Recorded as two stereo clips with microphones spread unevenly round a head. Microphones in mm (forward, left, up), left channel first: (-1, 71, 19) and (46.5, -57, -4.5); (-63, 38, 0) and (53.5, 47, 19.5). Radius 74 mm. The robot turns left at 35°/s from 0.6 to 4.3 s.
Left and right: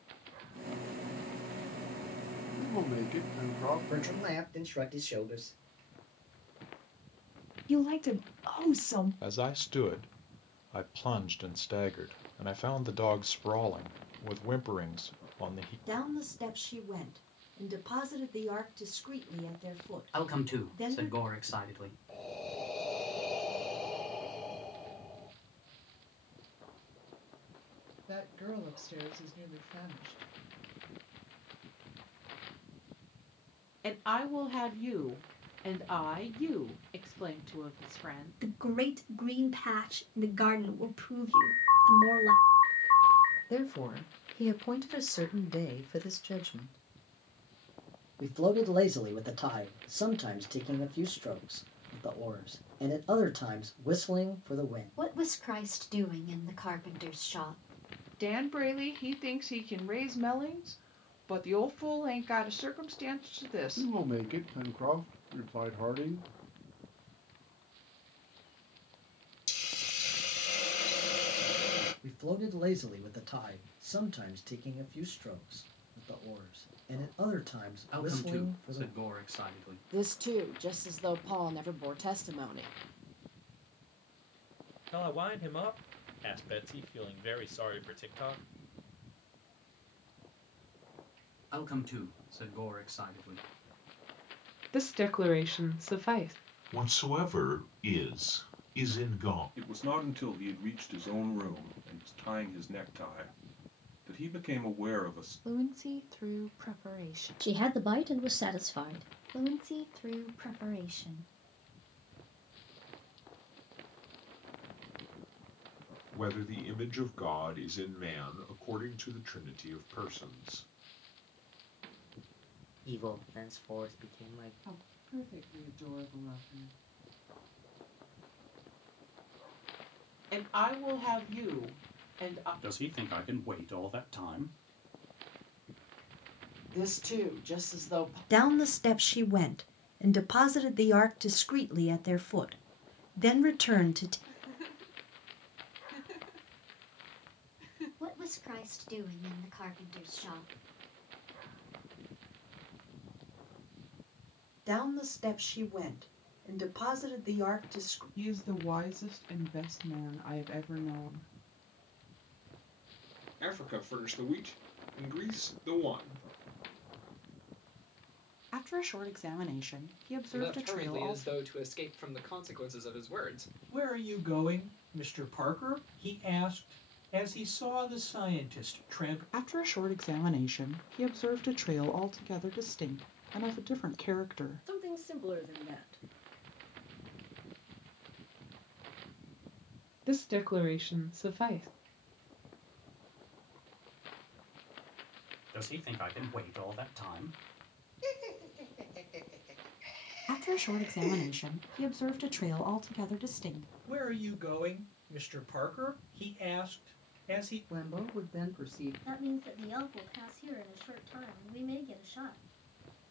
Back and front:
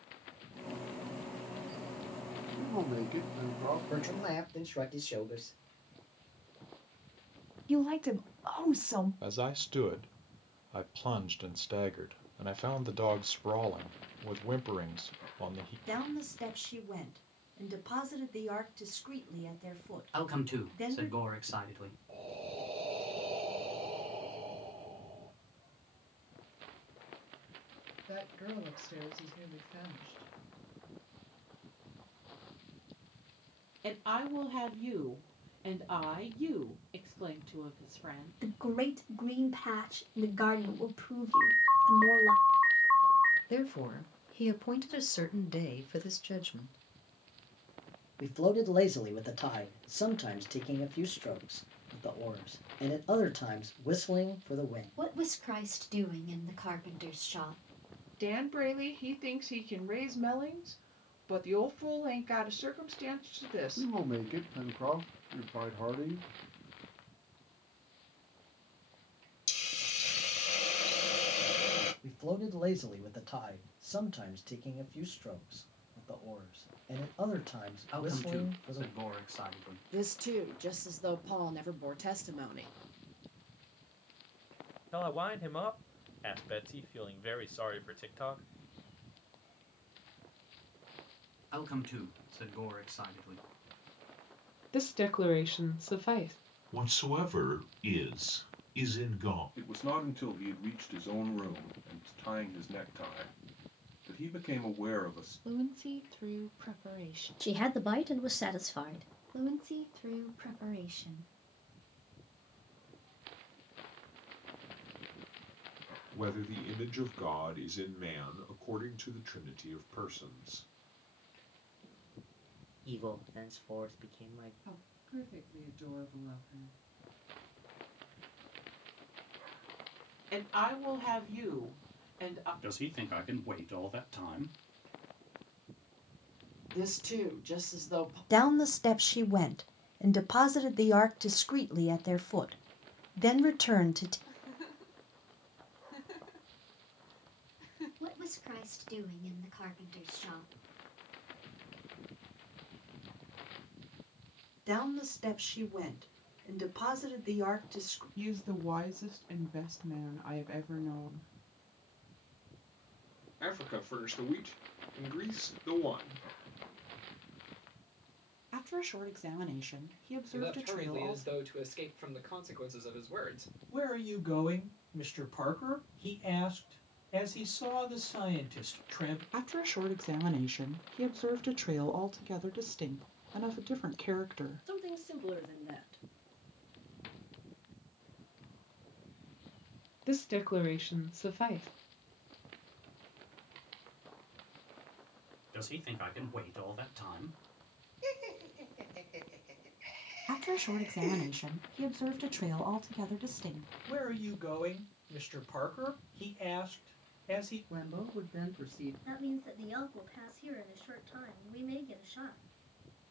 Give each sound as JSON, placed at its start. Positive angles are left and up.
{"t": 2.6, "sound": "a man speaking", "azimuth_deg": 75, "distance_m": 0.8}
{"t": 3.9, "sound": "a man speaking", "azimuth_deg": -95, "distance_m": 1.3}
{"t": 7.7, "sound": "a woman speaking", "azimuth_deg": 90, "distance_m": 0.7}
{"t": 9.2, "sound": "a man speaking", "azimuth_deg": 55, "distance_m": 0.5}
{"t": 15.9, "sound": "a woman speaking", "azimuth_deg": -10, "distance_m": 1.7}
{"t": 20.1, "sound": "a man speaking", "azimuth_deg": 40, "distance_m": 1.4}
{"t": 22.1, "sound": "breathing", "azimuth_deg": 25, "distance_m": 0.5}
{"t": 28.1, "sound": "a woman speaking", "azimuth_deg": -30, "distance_m": 1.2}
{"t": 33.8, "sound": "a woman speaking", "azimuth_deg": 10, "distance_m": 0.6}
{"t": 38.4, "sound": "a woman speaking", "azimuth_deg": -70, "distance_m": 0.8}
{"t": 41.3, "sound": "an alarm", "azimuth_deg": 105, "distance_m": 1.1}
{"t": 43.5, "sound": "a woman speaking", "azimuth_deg": 180, "distance_m": 0.7}
{"t": 48.2, "sound": "a man speaking", "azimuth_deg": -130, "distance_m": 0.8}
{"t": 55.0, "sound": "a woman speaking", "azimuth_deg": 25, "distance_m": 1.4}
{"t": 58.2, "sound": "a woman speaking", "azimuth_deg": 15, "distance_m": 1.1}
{"t": 63.8, "sound": "a man speaking", "azimuth_deg": -55, "distance_m": 0.5}
{"t": 69.5, "sound": "a hiss", "azimuth_deg": 155, "distance_m": 0.5}
{"t": 72.0, "sound": "a man speaking", "azimuth_deg": -80, "distance_m": 1.1}
{"t": 77.9, "sound": "a man speaking", "azimuth_deg": -75, "distance_m": 1.1}
{"t": 79.9, "sound": "a woman speaking", "azimuth_deg": -20, "distance_m": 0.5}
{"t": 84.9, "sound": "a man speaking", "azimuth_deg": 120, "distance_m": 0.6}
{"t": 91.5, "sound": "a man speaking", "azimuth_deg": -10, "distance_m": 1.9}
{"t": 94.7, "sound": "a woman speaking", "azimuth_deg": -150, "distance_m": 0.7}
{"t": 96.7, "sound": "a man speaking", "azimuth_deg": 40, "distance_m": 1.5}
{"t": 99.6, "sound": "a man speaking", "azimuth_deg": -105, "distance_m": 0.8}
{"t": 105.5, "sound": "a woman speaking", "azimuth_deg": -35, "distance_m": 0.5}
{"t": 107.4, "sound": "a woman speaking", "azimuth_deg": -95, "distance_m": 0.6}
{"t": 109.3, "sound": "a woman speaking", "azimuth_deg": 10, "distance_m": 0.7}
{"t": 116.1, "sound": "a man speaking", "azimuth_deg": 30, "distance_m": 1.5}
{"t": 122.8, "sound": "a man speaking", "azimuth_deg": 35, "distance_m": 1.0}
{"t": 124.7, "sound": "a woman speaking", "azimuth_deg": -5, "distance_m": 1.8}
{"t": 130.3, "sound": "a woman speaking", "azimuth_deg": -5, "distance_m": 1.4}
{"t": 132.6, "sound": "a man speaking", "azimuth_deg": -30, "distance_m": 0.9}
{"t": 136.7, "sound": "a woman speaking", "azimuth_deg": 5, "distance_m": 1.7}
{"t": 138.3, "sound": "a woman speaking", "azimuth_deg": 125, "distance_m": 0.5}
{"t": 144.3, "sound": "a giggle", "azimuth_deg": 155, "distance_m": 0.8}
{"t": 148.0, "sound": "a woman speaking", "azimuth_deg": 10, "distance_m": 1.6}
{"t": 154.7, "sound": "a woman speaking", "azimuth_deg": 0, "distance_m": 1.7}
{"t": 158.2, "sound": "a woman speaking", "azimuth_deg": 65, "distance_m": 0.9}
{"t": 163.4, "sound": "a man speaking", "azimuth_deg": -100, "distance_m": 1.0}
{"t": 168.5, "sound": "a woman speaking", "azimuth_deg": 5, "distance_m": 0.9}
{"t": 170.3, "sound": "a man speaking", "azimuth_deg": 20, "distance_m": 1.4}
{"t": 173.7, "sound": "a man speaking", "azimuth_deg": -120, "distance_m": 1.4}
{"t": 179.3, "sound": "a woman speaking", "azimuth_deg": 50, "distance_m": 0.5}
{"t": 184.7, "sound": "a woman speaking", "azimuth_deg": 0, "distance_m": 0.9}
{"t": 190.1, "sound": "a woman speaking", "azimuth_deg": -130, "distance_m": 0.6}
{"t": 195.5, "sound": "a man speaking", "azimuth_deg": 0, "distance_m": 1.7}
{"t": 198.0, "sound": "laughter", "azimuth_deg": 20, "distance_m": 1.6}
{"t": 200.3, "sound": "a woman speaking", "azimuth_deg": 55, "distance_m": 1.0}
{"t": 203.9, "sound": "a man speaking", "azimuth_deg": -95, "distance_m": 1.1}
{"t": 207.7, "sound": "a man speaking", "azimuth_deg": 0, "distance_m": 0.9}
{"t": 209.1, "sound": "a woman speaking", "azimuth_deg": -5, "distance_m": 1.8}